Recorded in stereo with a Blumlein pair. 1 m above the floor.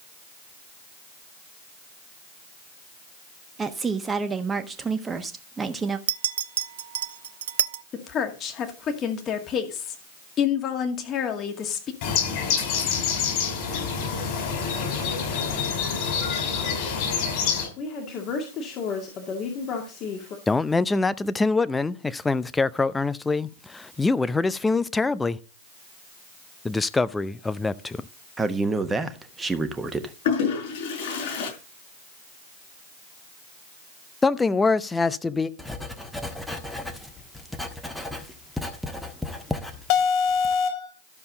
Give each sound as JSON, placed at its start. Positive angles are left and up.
{"t": 3.6, "sound": "a woman speaking", "azimuth_deg": -15, "distance_m": 1.2}
{"t": 6.1, "sound": "a clink", "azimuth_deg": -60, "distance_m": 0.6}
{"t": 7.9, "sound": "a woman speaking", "azimuth_deg": 30, "distance_m": 2.0}
{"t": 12.0, "sound": "a bird", "azimuth_deg": 45, "distance_m": 5.5}
{"t": 17.8, "sound": "a woman speaking", "azimuth_deg": 35, "distance_m": 1.9}
{"t": 20.5, "sound": "a man speaking", "azimuth_deg": 10, "distance_m": 0.5}
{"t": 26.6, "sound": "a man speaking", "azimuth_deg": 10, "distance_m": 0.5}
{"t": 28.4, "sound": "a man speaking", "azimuth_deg": -15, "distance_m": 1.2}
{"t": 30.2, "sound": "a toilet flushing", "azimuth_deg": 55, "distance_m": 5.5}
{"t": 34.2, "sound": "a man speaking", "azimuth_deg": 10, "distance_m": 0.6}
{"t": 35.6, "sound": "writing", "azimuth_deg": 0, "distance_m": 1.3}
{"t": 39.9, "sound": "an alarm", "azimuth_deg": 45, "distance_m": 3.0}